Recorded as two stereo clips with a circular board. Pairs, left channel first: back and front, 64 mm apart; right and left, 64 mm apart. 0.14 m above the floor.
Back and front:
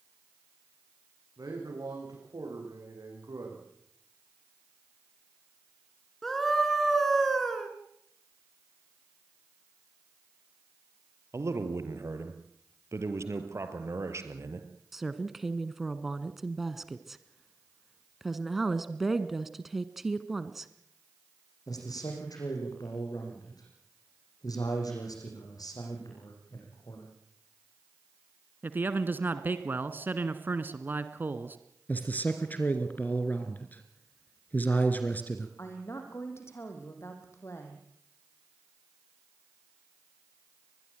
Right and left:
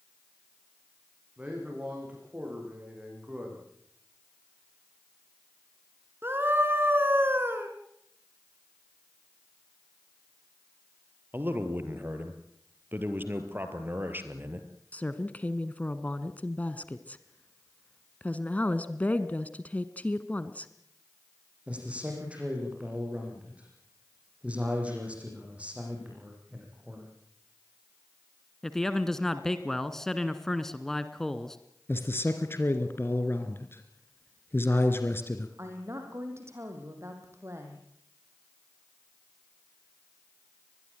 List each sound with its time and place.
1.4 s a man speaking: 25° left, 9.5 m
6.2 s a scream: 95° left, 2 m
11.3 s a man speaking: 40° left, 3 m
14.9 s a woman speaking: 80° right, 1.1 m
21.7 s a man speaking: 160° left, 8.5 m
28.6 s a man speaking: 10° right, 1.3 m
31.9 s a man speaking: 125° right, 1.9 m
35.6 s a woman speaking: 135° left, 5 m